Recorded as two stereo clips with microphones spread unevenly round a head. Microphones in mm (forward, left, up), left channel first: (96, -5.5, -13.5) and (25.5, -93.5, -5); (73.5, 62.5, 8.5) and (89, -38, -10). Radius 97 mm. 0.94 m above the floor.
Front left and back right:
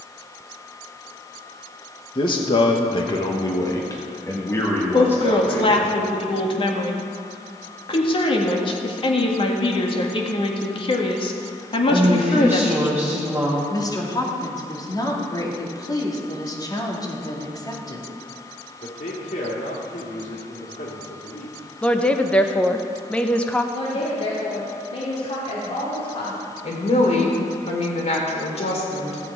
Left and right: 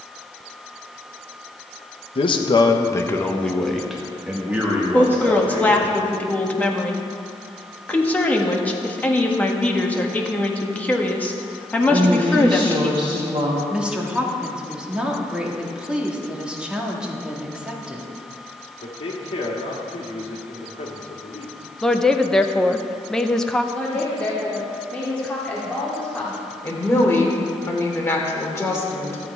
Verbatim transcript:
This done, they could only wait, and weary was Both that girls laughed waiting. over the old memory. Concerning which, if any of my readers are ignorant or curious, I must Under refer whose them to the source law Mister Hawkins was not greatly pleased that his challenge had been accepted. But take care not to use it in the presence of me. Lord David, therefore, made his cock Lord David, therefore, made his cock as bald as possible. And Milly, I mean the natural adjustment,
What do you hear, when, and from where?
2.1 s a man speaking: 80° left, 1.1 m; by 5.9 s 20° right, 3 m
4.9 s a woman speaking: 20° left, 1.7 m
11.9 s a woman speaking: 55° right, 1.8 m
13.7 s a woman speaking: straight ahead, 2 m
18.8 s a man speaking: 70° left, 2.5 m
21.8 s a woman speaking: straight ahead, 0.7 m
23.7 s a woman speaking: 20° left, 2 m
26.6 s a woman speaking: 30° left, 3 m